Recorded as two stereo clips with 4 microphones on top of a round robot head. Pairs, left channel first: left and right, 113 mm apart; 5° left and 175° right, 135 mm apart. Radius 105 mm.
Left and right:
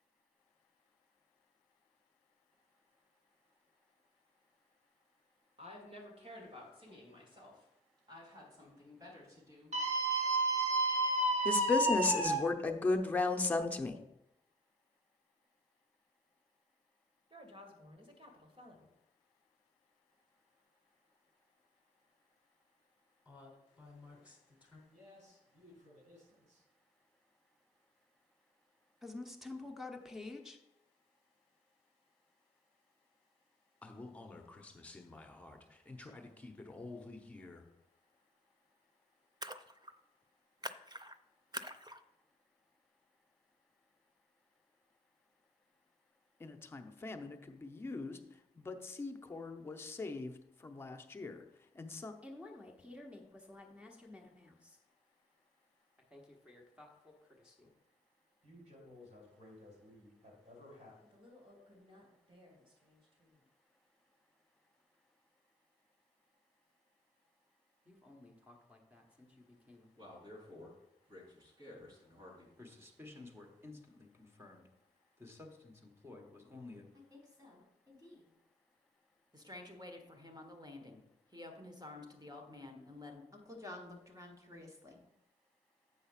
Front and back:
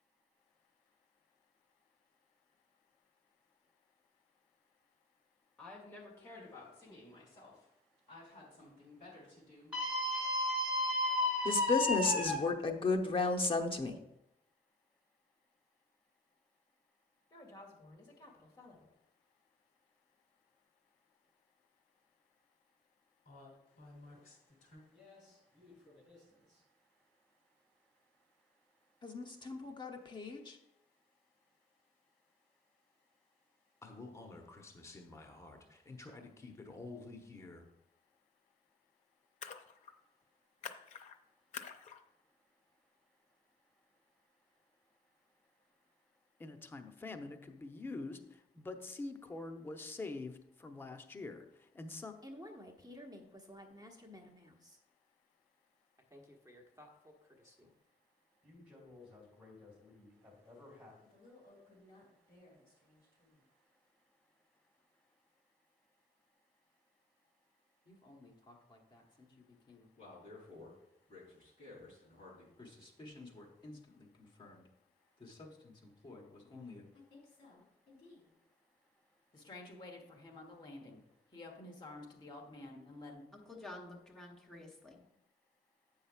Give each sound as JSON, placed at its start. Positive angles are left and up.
{"t": 5.6, "sound": "a woman speaking", "azimuth_deg": -80, "distance_m": 2.5}
{"t": 9.7, "sound": "a scream", "azimuth_deg": -95, "distance_m": 4.5}
{"t": 11.4, "sound": "a woman speaking", "azimuth_deg": 20, "distance_m": 0.9}
{"t": 17.3, "sound": "a woman speaking", "azimuth_deg": -55, "distance_m": 1.9}
{"t": 23.2, "sound": "a woman speaking", "azimuth_deg": -10, "distance_m": 3.5}
{"t": 24.9, "sound": "a man speaking", "azimuth_deg": -90, "distance_m": 5.0}
{"t": 29.0, "sound": "a woman speaking", "azimuth_deg": -5, "distance_m": 1.0}
{"t": 33.8, "sound": "a man speaking", "azimuth_deg": 30, "distance_m": 1.0}
{"t": 39.4, "sound": "a splash", "azimuth_deg": -35, "distance_m": 0.5}
{"t": 46.4, "sound": "a man speaking", "azimuth_deg": 55, "distance_m": 0.8}
{"t": 52.2, "sound": "a woman speaking", "azimuth_deg": -160, "distance_m": 1.2}
{"t": 56.0, "sound": "a man speaking", "azimuth_deg": -160, "distance_m": 1.3}
{"t": 58.4, "sound": "a man speaking", "azimuth_deg": -95, "distance_m": 3.0}
{"t": 61.0, "sound": "a woman speaking", "azimuth_deg": -55, "distance_m": 2.5}
{"t": 67.8, "sound": "a man speaking", "azimuth_deg": -20, "distance_m": 1.5}
{"t": 70.0, "sound": "a man speaking", "azimuth_deg": -40, "distance_m": 5.0}
{"t": 72.6, "sound": "a man speaking", "azimuth_deg": -30, "distance_m": 1.6}
{"t": 76.9, "sound": "a woman speaking", "azimuth_deg": -35, "distance_m": 3.5}
{"t": 79.3, "sound": "a woman speaking", "azimuth_deg": -45, "distance_m": 1.3}
{"t": 83.3, "sound": "a woman speaking", "azimuth_deg": -80, "distance_m": 1.5}